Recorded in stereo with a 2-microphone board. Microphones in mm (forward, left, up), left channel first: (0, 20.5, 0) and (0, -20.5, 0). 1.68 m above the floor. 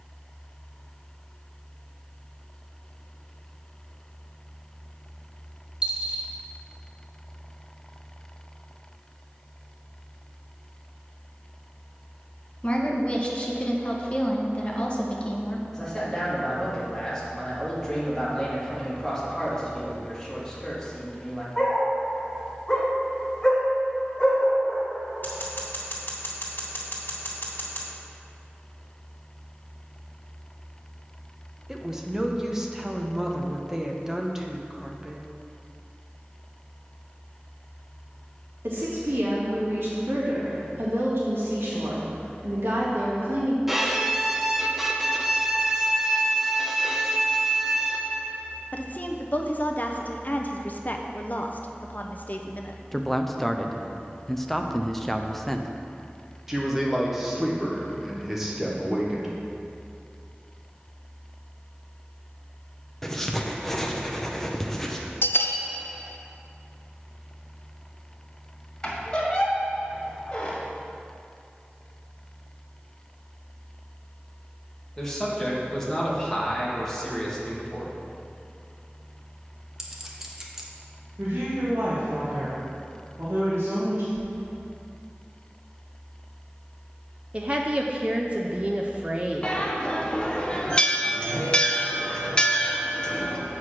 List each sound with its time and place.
5.8 s a dropped coin: 25° right (ahead or behind), 1.6 m
12.6 s a woman speaking: 30° left (ahead or behind), 1.1 m
15.7 s a man speaking: 10° left (ahead or behind), 2 m
21.6 s a dog barking: 15° left (ahead or behind), 2.0 m
25.2 s scissors: 55° left (ahead or behind), 1.6 m
31.7 s a woman speaking: 15° right (ahead or behind), 0.8 m
38.6 s a woman speaking: 75° right (ahead or behind), 2.5 m
43.7 s a violin: 5° right (ahead or behind), 0.7 m
48.7 s a woman speaking: 45° left (ahead or behind), 0.6 m
52.9 s a man speaking: 5° left (ahead or behind), 0.6 m
56.5 s a man speaking: 10° right (ahead or behind), 1.4 m
63.0 s writing: 10° left (ahead or behind), 0.7 m
65.2 s a bell: 65° left (ahead or behind), 0.6 m
68.8 s a squeak: 25° left (ahead or behind), 1.7 m
75.0 s a man speaking: 10° left (ahead or behind), 1.7 m
79.8 s a clink: 10° right (ahead or behind), 1.0 m
81.2 s a woman speaking: 75° right (ahead or behind), 1.7 m
84.1 s a whoosh: 60° right (ahead or behind), 2.5 m
87.3 s a woman speaking: 30° right (ahead or behind), 0.5 m
89.4 s a bell: 25° left (ahead or behind), 0.7 m